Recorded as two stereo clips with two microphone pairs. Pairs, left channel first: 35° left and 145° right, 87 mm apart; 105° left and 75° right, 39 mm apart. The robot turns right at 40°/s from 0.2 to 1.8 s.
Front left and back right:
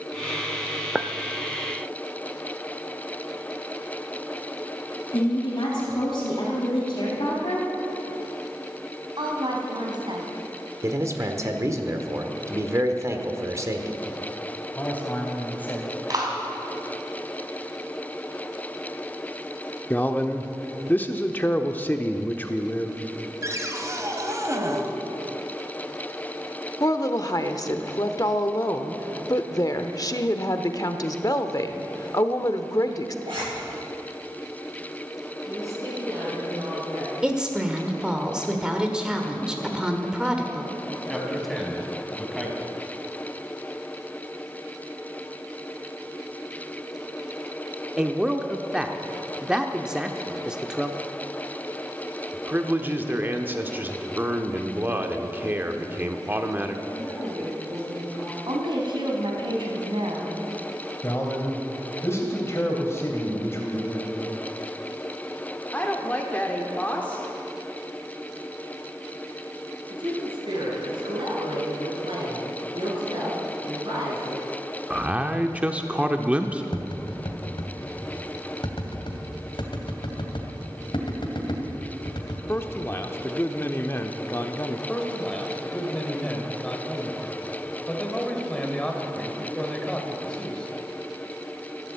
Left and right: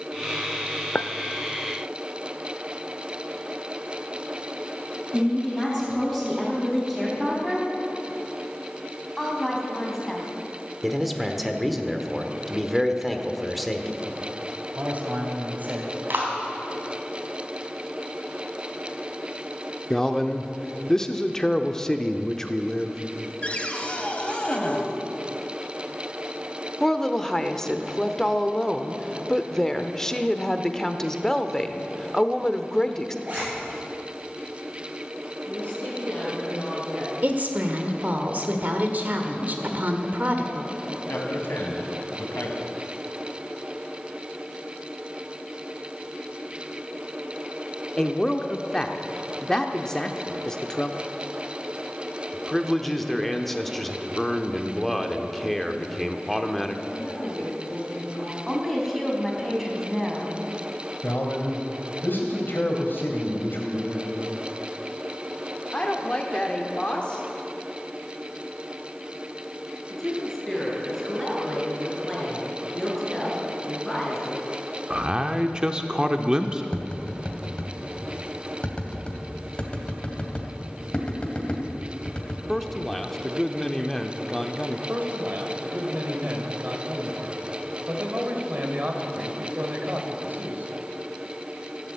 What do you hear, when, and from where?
0.9 s a clink: 150° left, 0.6 m; by 1.1 s 155° left, 0.6 m
5.1 s a woman speaking: 15° left, 4 m
9.2 s a woman speaking: 165° right, 3.5 m
10.8 s a man speaking: 165° right, 1.3 m
14.8 s a man speaking: 35° right, 3 m
16.1 s a clap: 100° right, 4 m
19.9 s a man speaking: 65° left, 0.8 m
23.4 s a cupboard door: 165° left, 1.8 m
26.8 s a woman speaking: 40° left, 0.9 m
33.2 s a zipper: 125° right, 7 m
35.5 s a woman speaking: 165° left, 4 m
37.2 s a woman speaking: 70° right, 1.6 m
41.1 s a man speaking: 125° left, 3 m
48.0 s a man speaking: 155° left, 0.7 m
52.3 s a man speaking: 175° right, 1.1 m
56.9 s a woman speaking: 160° left, 7.5 m
58.5 s a woman speaking: 165° right, 3.5 m
61.0 s a man speaking: 95° left, 3 m
65.7 s a woman speaking: 90° left, 1.3 m
69.9 s a woman speaking: 165° right, 6 m
74.9 s a man speaking: 100° right, 0.8 m
76.7 s tapping: 50° left, 2 m
82.5 s a man speaking: 40° left, 0.8 m
84.9 s a man speaking: 40° right, 2.5 m